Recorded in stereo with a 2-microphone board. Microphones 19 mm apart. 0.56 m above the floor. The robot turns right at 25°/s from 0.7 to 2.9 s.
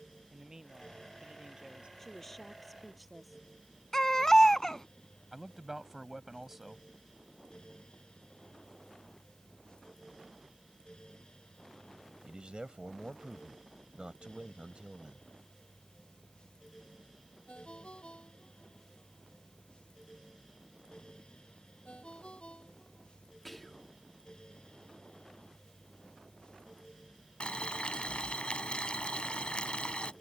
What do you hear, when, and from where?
0.3 s a man speaking: 30° right (ahead or behind); by 1.9 s 60° right (ahead or behind)
2.0 s a woman speaking: 20° left (ahead or behind); by 3.4 s centre (ahead or behind)
3.9 s a baby crying: 25° left (ahead or behind)
5.3 s a man speaking: 20° right (ahead or behind)
12.2 s a man speaking: 65° right (ahead or behind)
17.5 s a ringtone: 75° left (ahead or behind)
23.4 s whispering: 15° left (ahead or behind)
27.4 s boiling: 65° left (ahead or behind)